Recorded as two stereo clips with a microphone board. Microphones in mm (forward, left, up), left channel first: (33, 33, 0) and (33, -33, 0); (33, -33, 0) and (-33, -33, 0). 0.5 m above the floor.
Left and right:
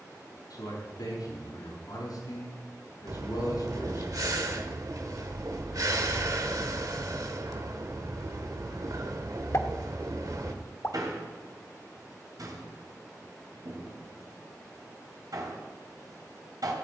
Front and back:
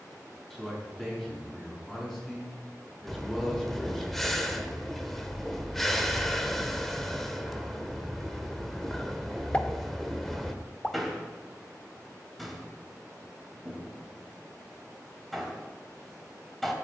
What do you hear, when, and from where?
0.5 s a man speaking: 80° left, 6 m
3.1 s breathing: 85° right, 1.2 m
9.5 s a pop: 60° left, 0.7 m
10.9 s a man speaking: 90° right, 3 m